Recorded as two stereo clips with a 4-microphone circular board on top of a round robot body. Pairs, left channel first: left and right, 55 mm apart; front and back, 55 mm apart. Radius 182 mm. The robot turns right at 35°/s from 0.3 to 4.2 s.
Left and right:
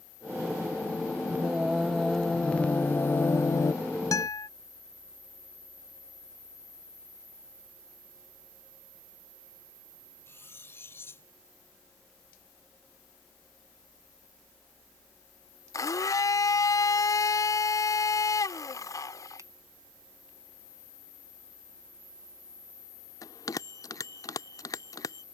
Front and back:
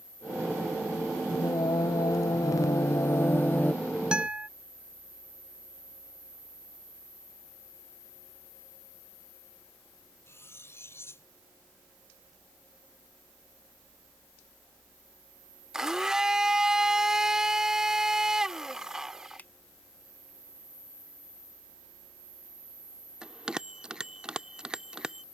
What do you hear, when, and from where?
1.3 s singing: 20° right; by 3.7 s 65° left
4.1 s a guitar: 105° left; by 4.5 s 110° left
10.3 s cutlery clinking: 45° left
15.7 s a blender: 100° left
19.4 s a finger snap: 60° right
23.2 s a bell: 105° left